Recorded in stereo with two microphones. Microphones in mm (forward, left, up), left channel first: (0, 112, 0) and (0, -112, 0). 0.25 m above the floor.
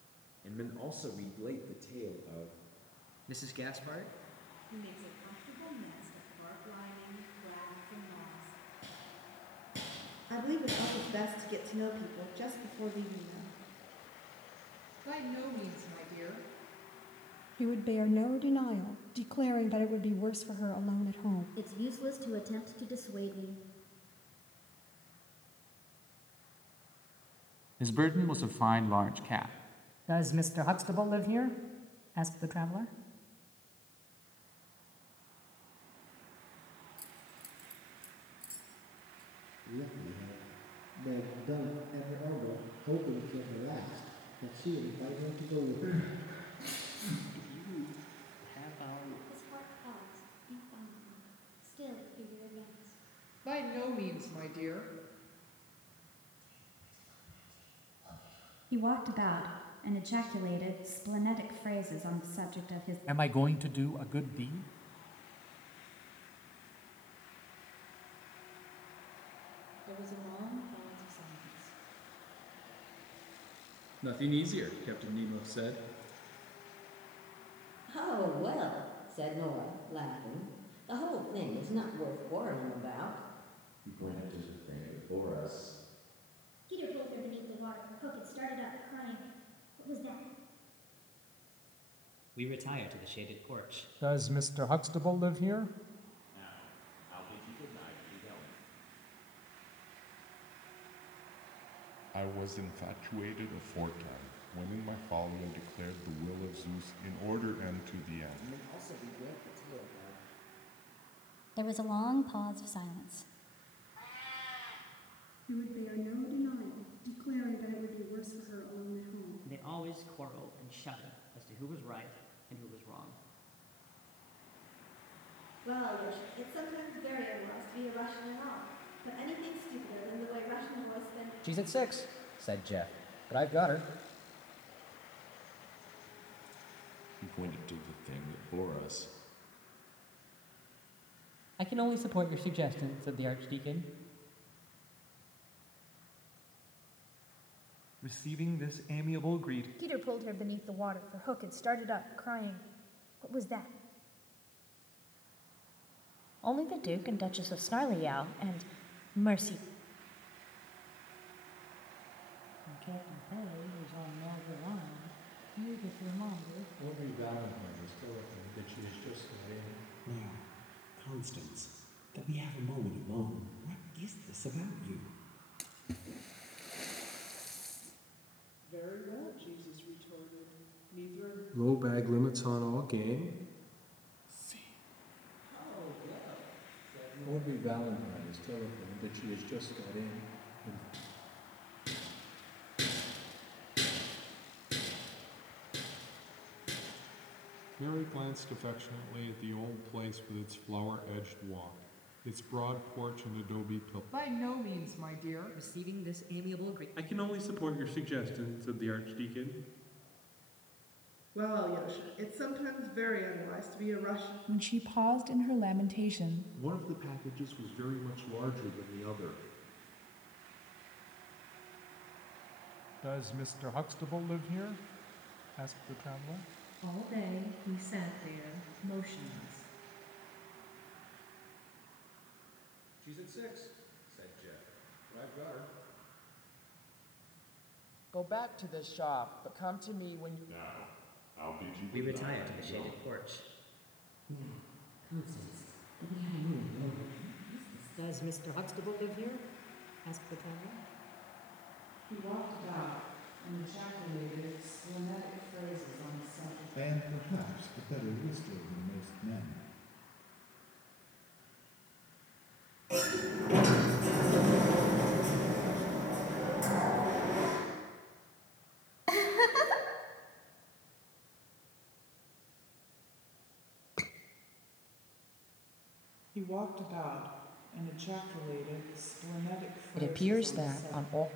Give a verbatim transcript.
And then also relate the tale of Missus Gaspard, who makes a comfortable nest of bark lining, grass, and moss. I believe it's always best to get to know people just before leaving them. By no means, my dear. He would bear no denial, declaring that it would be worse for her alone at home. It's useless to attempt to dissuade me. His burden was a fine large cat. Does Mister Huxtable live here? Asked the traveler. Lucky her. Begged Dunk at her elbow, hoping to harass, that she would invite him to go with her. If you have our... His heart paused and found him, still eager advance. By no means, my dear. He walked about and ejaculated splenetic phrases on the subject of his... Am I going to do a good deed? There was a long pause of silence. Nothing easier, Captain Nemo said. Oh, well, said Nora, laughing. The whole thing is not worth quarreling about. He pointed to the thing before us. Peter pulled her beneath the water. Hook had started up, crying. What was that? We retire to the shaded porch. Does Mister Huxtable live here? Now, I'll bid you good night, be going. I was infatuated aforetime, when in my folly I declared the will of Zeus in order and to the end. And also we read the tale of... There was a long pause of silence. He would bear no denial, declaring that it would be worse for her alone at home. They always quarreled and shouted as to who was right and who was wrong. Well, it's sometimes very unwise to be a Russian at all, but anything stupider than the way Russian boys spend... She's at six, said Jeff, but I've got her. He pointed to the thing that bore us. I can only support your suggestion, said the Archdeacon. Receiving this amiable greeting, Peter pulled her beneath the water, for Hook had started up, crying. What was that? Only the Duke and Duchess of Snarleyow and Mercy. Captain Perry was on Margaret Island. You get your mother. Audrey Valentine is telephoned that she has just got in. Now, Constance, let me have a moment alone. What is this about you? Very well, Jesus retorted. Neither... Low bag limits on all game. See. Oh, yeah. Audrey Valentine is telephoned that she has just got in. Mary glanced affectionately at the old place with its flower-edged walk, its broad porch and adobe pillar. By no means, my dear. Receiving this amiable greeting. I can only support your suggestion, said the Archdeacon. Well, Alyosha, it's sometimes very unwise to be a Russian. When she paused in her lamentation, one of the packages was very much larger than the other. Does Mister Huxtable live here? Asked the traveler. All day he sat there, motionless. She's at six, said Jeff. But I've got her. Go back to this shop, but come to me when you... Now, I'll beat you... We retire to the shaded porch. Now, Constance, do we have a moment? Does Mister Huxtable live here? Asked the traveler. He walked about and ejaculated splenetic phrases on the subject. And perhaps a better whistler than most men. He walked about and ejaculated splenetic phrases. It appears that on all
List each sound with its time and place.
0.4 s a man speaking: 5° right (ahead or behind), 3.5 m; by 2.6 s 15° right (ahead or behind), 6 m
3.3 s a man speaking: 55° right (ahead or behind), 2.5 m
4.7 s a woman speaking: 70° right (ahead or behind), 6 m
8.8 s a rattle: 60° right (ahead or behind), 5 m
10.3 s a woman speaking: 55° right (ahead or behind), 5.5 m
15.1 s a woman speaking: 60° right (ahead or behind), 4.5 m
17.6 s a woman speaking: 25° left (ahead or behind), 1.0 m
21.6 s a woman speaking: 10° left (ahead or behind), 3.5 m
27.8 s a man speaking: 5° right (ahead or behind), 1.4 m
30.1 s a woman speaking: 10° right (ahead or behind), 1.5 m
37.0 s keys jangling: 75° right (ahead or behind), 3 m
39.7 s a man speaking: 70° right (ahead or behind), 4 m
45.8 s crying: 45° right (ahead or behind), 9.5 m
47.3 s a man speaking: 40° left (ahead or behind), 2 m
49.3 s a woman speaking: 25° right (ahead or behind), 6.5 m
53.5 s a woman speaking: 5° right (ahead or behind), 5.5 m
56.4 s whispering: 20° right (ahead or behind), 10 m
58.7 s a woman speaking: 50° right (ahead or behind), 1.5 m
63.1 s a man speaking: 10° left (ahead or behind), 1.0 m
69.9 s a woman speaking: 45° right (ahead or behind), 7 m
74.0 s a man speaking: 65° right (ahead or behind), 3 m
77.9 s a woman speaking: 25° right (ahead or behind), 7 m
83.8 s a man speaking: 80° right, 7.5 m
86.7 s a woman speaking: 60° right (ahead or behind), 6.5 m
92.4 s a man speaking: 35° right (ahead or behind), 2.5 m
94.0 s a woman speaking: 20° right (ahead or behind), 1.0 m
96.3 s a man speaking: 15° left (ahead or behind), 8 m
102.1 s a man speaking: 40° right (ahead or behind), 1.5 m
108.4 s a man speaking: 45° right (ahead or behind), 6 m
111.6 s a woman speaking: 20° left (ahead or behind), 1.4 m
114.0 s a cat meowing: 20° left (ahead or behind), 5.5 m
115.5 s a woman speaking: 55° left (ahead or behind), 3.5 m
119.5 s a man speaking: centre (ahead or behind), 2 m
125.7 s a woman speaking: 80° right, 8 m
131.4 s a man speaking: 20° left (ahead or behind), 1.0 m
137.2 s a man speaking: 35° left (ahead or behind), 2 m
141.6 s a man speaking: 20° right (ahead or behind), 1.3 m
148.0 s a man speaking: 5° left (ahead or behind), 1.1 m
149.8 s a woman speaking: 15° right (ahead or behind), 1.2 m
156.4 s a woman speaking: 5° left (ahead or behind), 1.3 m
162.7 s a man speaking: 30° right (ahead or behind), 1.8 m
166.8 s a man speaking: 70° right (ahead or behind), 6.5 m
170.1 s a woman speaking: 30° right (ahead or behind), 5.5 m
175.6 s a splash: centre (ahead or behind), 2.0 m
178.6 s a woman speaking: 35° left (ahead or behind), 7 m
181.5 s a man speaking: 20° right (ahead or behind), 2 m
183.9 s whispering: 30° right (ahead or behind), 1.5 m
185.4 s a woman speaking: 60° right (ahead or behind), 7 m
187.2 s a man speaking: 20° right (ahead or behind), 4.5 m
190.9 s a rattle: 55° left (ahead or behind), 3.5 m
197.8 s a man speaking: 30° right (ahead or behind), 1.9 m
204.1 s a woman speaking: 10° right (ahead or behind), 2 m
205.6 s a man speaking: 50° right (ahead or behind), 2 m
207.0 s a man speaking: centre (ahead or behind), 3 m
211.3 s a woman speaking: 55° right (ahead or behind), 3.5 m
214.5 s a woman speaking: 35° right (ahead or behind), 1.1 m
216.6 s a man speaking: 20° right (ahead or behind), 2.5 m
223.0 s a woman speaking: 5° right (ahead or behind), 1.0 m
226.8 s a woman speaking: 55° right (ahead or behind), 4.5 m
233.0 s a man speaking: 70° right (ahead or behind), 5.5 m
238.1 s a woman speaking: 20° left (ahead or behind), 1.1 m
240.5 s a man speaking: 60° right (ahead or behind), 8.5 m
241.9 s a man speaking: 75° right (ahead or behind), 3.5 m
244.3 s a woman speaking: 75° right (ahead or behind), 5.5 m
248.0 s a woman speaking: 30° left (ahead or behind), 2.5 m
252.1 s a woman speaking: 35° right (ahead or behind), 10 m
256.8 s a man speaking: 30° left (ahead or behind), 5 m
262.9 s a sliding door: 35° right (ahead or behind), 6.5 m
269.1 s a giggle: 15° left (ahead or behind), 2.5 m
274.0 s a squeak: 15° left (ahead or behind), 0.6 m
276.4 s a woman speaking: 30° right (ahead or behind), 6 m
280.0 s a woman speaking: 5° left (ahead or behind), 1.0 m